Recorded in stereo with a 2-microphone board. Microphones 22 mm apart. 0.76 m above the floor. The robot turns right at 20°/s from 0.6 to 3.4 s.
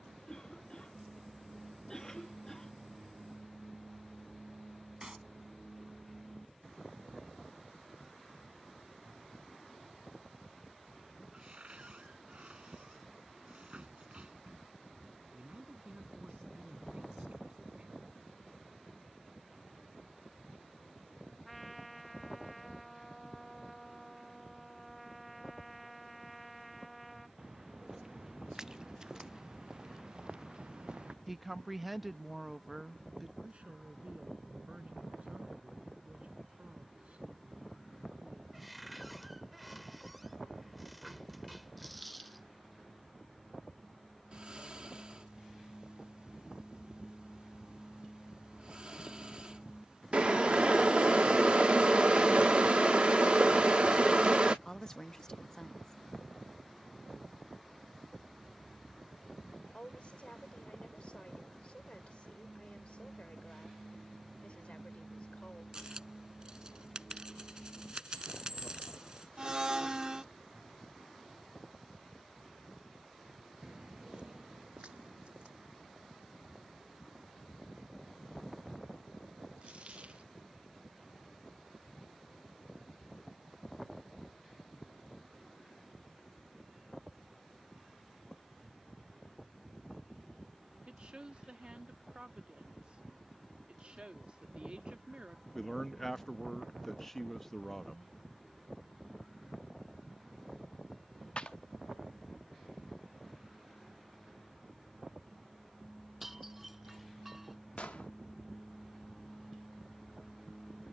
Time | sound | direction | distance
0.3 | a cough | 45° left (ahead or behind) | ?
5.0 | a clap | 30° right (ahead or behind) | ?
11.3 | a cupboard door | 55° right (ahead or behind) | ?
15.3 | a man speaking | 60° right (ahead or behind) | ?
21.4 | a trumpet | centre (ahead or behind) | ?
27.4 | footsteps | 25° right (ahead or behind) | ?
31.3 | a woman speaking | 10° right (ahead or behind) | ?
33.4 | a man speaking | 65° right (ahead or behind) | ?
38.5 | a cupboard door | centre (ahead or behind) | ?
41.8 | a dropped coin | 5° left (ahead or behind) | ?
44.3 | snoring | 45° right (ahead or behind) | ?
50.1 | boiling | 55° right (ahead or behind) | ?
54.6 | a woman speaking | 25° left (ahead or behind) | ?
59.7 | a woman speaking | 65° left (ahead or behind) | ?
65.7 | a dropped coin | 35° right (ahead or behind) | ?
69.4 | a blender | 35° right (ahead or behind) | ?
73.6 | footsteps | 35° right (ahead or behind) | ?
79.6 | a dropped coin | 60° right (ahead or behind) | ?
90.9 | a woman speaking | 55° right (ahead or behind) | ?
95.5 | a man speaking | 15° left (ahead or behind) | ?
101.4 | a clap | 55° left (ahead or behind) | ?
106.2 | dishes clattering | 10° right (ahead or behind) | ?
107.8 | an explosion | 75° left (ahead or behind) | ?